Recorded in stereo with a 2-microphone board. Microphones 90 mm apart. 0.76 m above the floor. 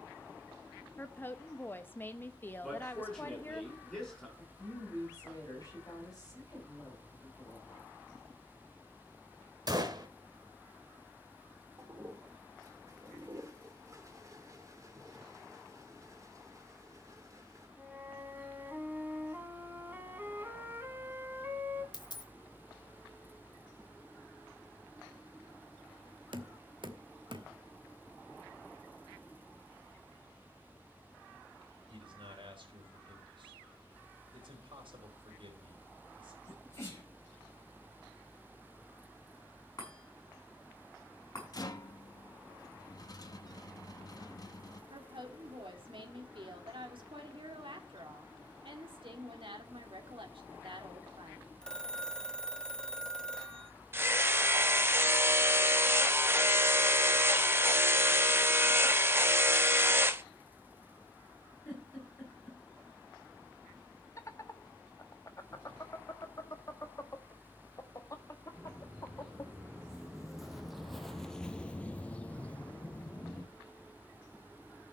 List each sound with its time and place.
1.0 s a woman speaking: 25° left (ahead or behind), 0.8 m
2.6 s a man speaking: 10° left (ahead or behind), 6.5 m
4.4 s a woman speaking: 40° left (ahead or behind), 6 m
9.7 s a gunshot: 45° right (ahead or behind), 1.4 m
11.8 s a toilet flushing: 35° right (ahead or behind), 1.4 m
17.8 s a flute: 25° right (ahead or behind), 1.4 m
21.9 s a dropped coin: 55° left (ahead or behind), 1.2 m
26.3 s knocking: 60° right (ahead or behind), 1.0 m
31.9 s a man speaking: 65° right (ahead or behind), 4 m
36.5 s a sneeze: 30° left (ahead or behind), 5.5 m
39.8 s a chime: 35° left (ahead or behind), 6.5 m
41.5 s a rattle: 45° left (ahead or behind), 1.0 m
44.9 s a woman speaking: 70° right (ahead or behind), 1.9 m
51.6 s a phone ringing: 10° left (ahead or behind), 1.0 m
53.9 s hammering: 25° right (ahead or behind), 0.6 m
61.6 s a giggle: 20° left (ahead or behind), 6.5 m
64.2 s laughter: 35° left (ahead or behind), 1.2 m
68.5 s footsteps: 5° right (ahead or behind), 3.5 m; by 73.4 s 15° left (ahead or behind), 2 m